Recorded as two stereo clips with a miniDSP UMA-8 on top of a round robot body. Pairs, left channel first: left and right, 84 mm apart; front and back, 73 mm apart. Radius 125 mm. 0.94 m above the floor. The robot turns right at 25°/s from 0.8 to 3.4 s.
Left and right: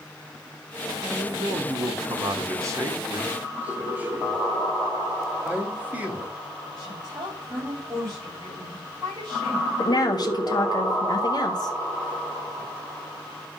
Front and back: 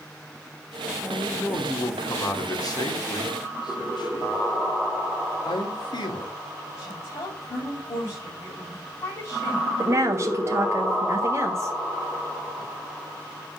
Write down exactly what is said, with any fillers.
I know you will come out of it safely, said she. I feel it. She tell Colonel Forster you were quite ashamed. But now she could talk of nothing else.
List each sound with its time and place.
1.0 s a man speaking: 75° right, 1.8 m; by 6.3 s 15° right, 1.8 m
6.8 s a woman speaking: 45° right, 6.5 m
9.8 s a woman speaking: 130° left, 0.9 m